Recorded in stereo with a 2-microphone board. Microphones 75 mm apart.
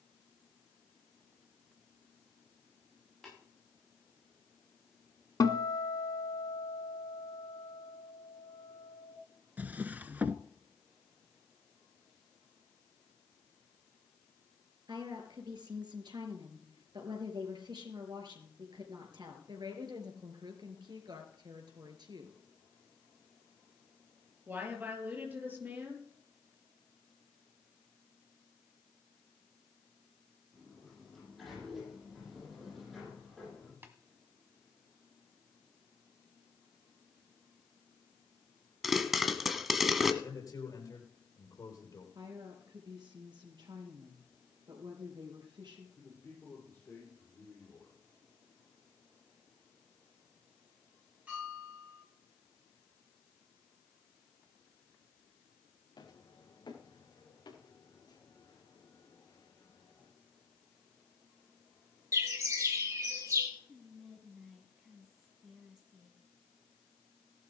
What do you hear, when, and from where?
3.2 s tapping: 5° left (ahead or behind), 10 m
5.4 s a guitar: 55° left (ahead or behind), 0.8 m
9.6 s a drawer: 20° right (ahead or behind), 0.6 m
14.9 s a woman speaking: 70° right (ahead or behind), 4.5 m
19.5 s a woman speaking: 65° right (ahead or behind), 3.5 m
24.5 s a woman speaking: 25° right (ahead or behind), 5 m
30.5 s a sliding door: centre (ahead or behind), 8 m
33.8 s tapping: 30° right (ahead or behind), 1.6 m
38.8 s a pop: 5° right (ahead or behind), 1.1 m
40.2 s a man speaking: 55° left (ahead or behind), 4 m
42.1 s a woman speaking: 75° right (ahead or behind), 4.5 m
46.0 s a man speaking: 25° left (ahead or behind), 9.5 m
51.3 s a bell: 20° right (ahead or behind), 10 m
56.0 s footsteps: 80° left, 5 m; by 60.1 s 50° left (ahead or behind), 6.5 m
62.1 s a bird: 40° right (ahead or behind), 2.5 m
63.7 s whispering: 10° right (ahead or behind), 1.7 m